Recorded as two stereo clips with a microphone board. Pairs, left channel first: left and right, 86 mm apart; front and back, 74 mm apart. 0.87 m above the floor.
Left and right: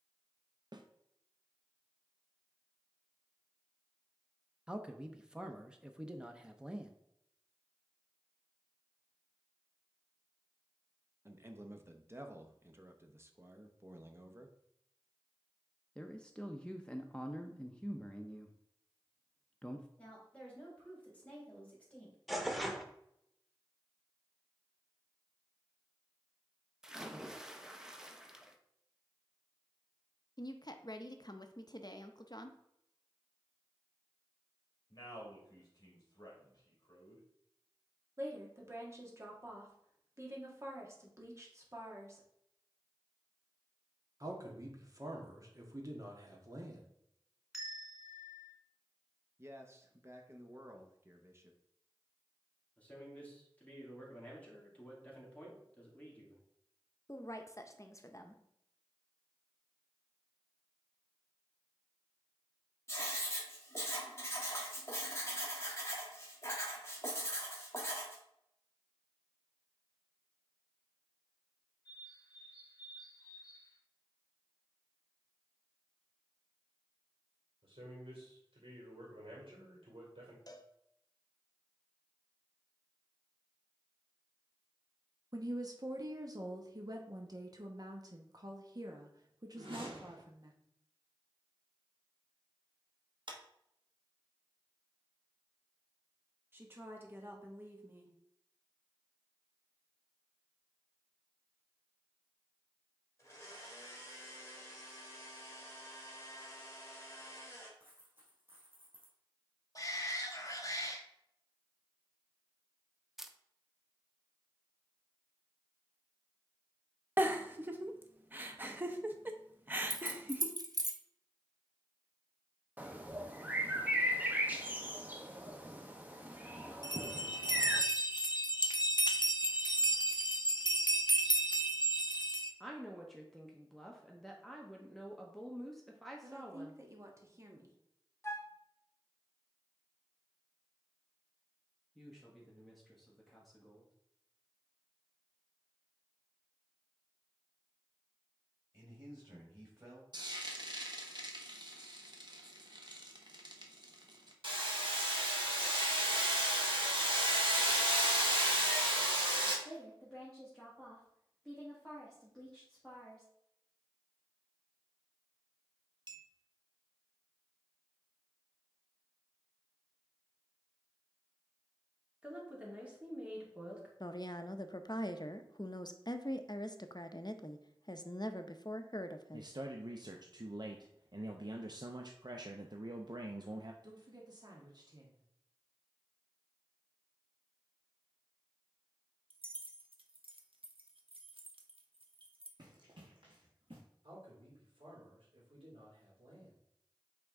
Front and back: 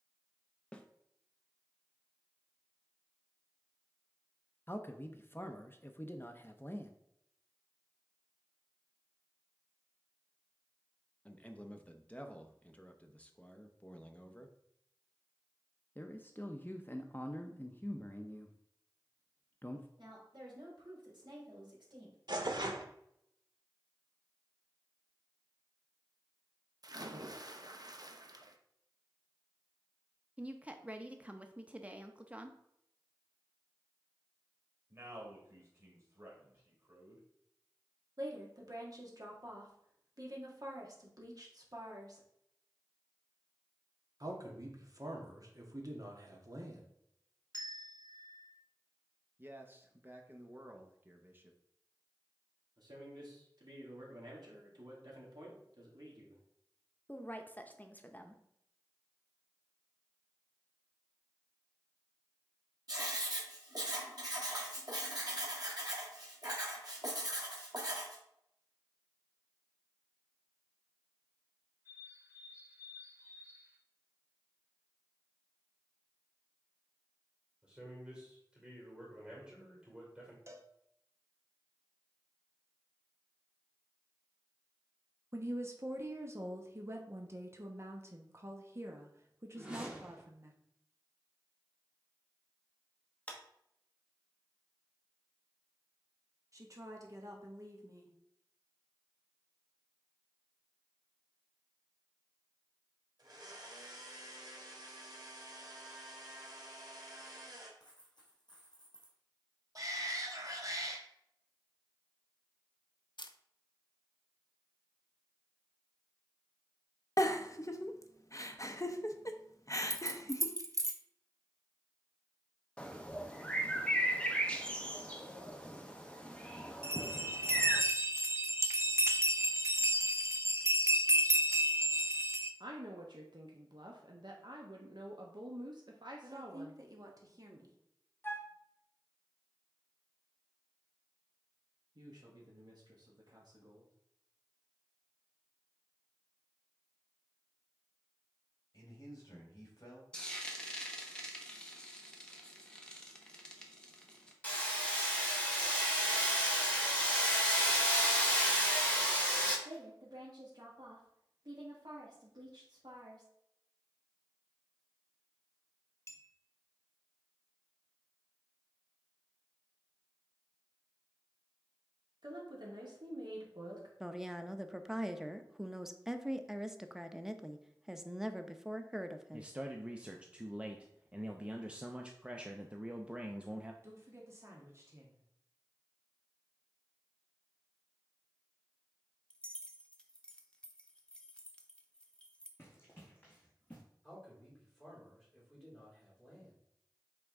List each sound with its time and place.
0.7 s a snare drum: 75° right, 0.6 m
4.7 s a man speaking: 20° right, 0.5 m
11.2 s a man speaking: 60° right, 0.7 m
15.9 s a man speaking: 25° left, 0.5 m
20.0 s a woman speaking: 165° left, 3.5 m
22.3 s tearing paper: straight behind, 0.8 m
26.8 s a splash: 170° right, 0.6 m
30.4 s a woman speaking: 110° left, 0.6 m
34.9 s a man speaking: 130° left, 1.9 m
38.2 s a woman speaking: 145° right, 1.7 m
44.2 s a man speaking: 140° right, 1.5 m
47.5 s a bell: 10° right, 1.7 m
49.4 s a man speaking: 135° right, 1.0 m
52.8 s a man speaking: 165° left, 2.5 m
57.1 s a woman speaking: 55° left, 0.7 m
62.9 s writing: 145° left, 1.7 m
71.8 s a bird: 125° left, 1.4 m
77.6 s a man speaking: 105° right, 2.5 m
80.5 s a cowbell: 130° left, 0.6 m
85.3 s a woman speaking: 130° right, 0.9 m
89.5 s a whoosh: 105° right, 1.5 m
93.3 s a clap: 75° right, 1.1 m
96.5 s a woman speaking: 150° right, 1.5 m
103.2 s a blender: 150° left, 1.8 m
107.8 s a dropped coin: 25° right, 3.5 m
109.8 s a shout: 140° left, 1.3 m
113.2 s a camera shutter: 5° right, 0.6 m
117.2 s a giggle: 30° right, 0.6 m
119.9 s keys jangling: 135° right, 0.6 m
122.8 s a bird: 50° right, 0.7 m
126.8 s a bell: 125° left, 0.6 m
132.6 s a woman speaking: straight behind, 0.9 m
136.2 s a woman speaking: 145° right, 1.3 m
138.2 s a flute: 50° left, 0.9 m
141.9 s a man speaking: straight behind, 1.2 m
148.7 s a man speaking: 40° right, 3.5 m
150.1 s frying: 75° right, 1.1 m
154.4 s hammering: 70° right, 1.8 m
159.7 s a woman speaking: 175° left, 1.8 m
166.1 s a clink: 55° right, 0.7 m
172.2 s a woman speaking: 165° right, 2 m
174.0 s a woman speaking: 95° left, 0.5 m
179.3 s a man speaking: 110° right, 0.5 m
183.8 s a woman speaking: 125° right, 1.3 m
189.3 s keys jangling: 80° right, 0.8 m
192.6 s running footsteps: 60° right, 2.5 m; by 193.8 s 75° right, 3 m
194.0 s a man speaking: 75° right, 3 m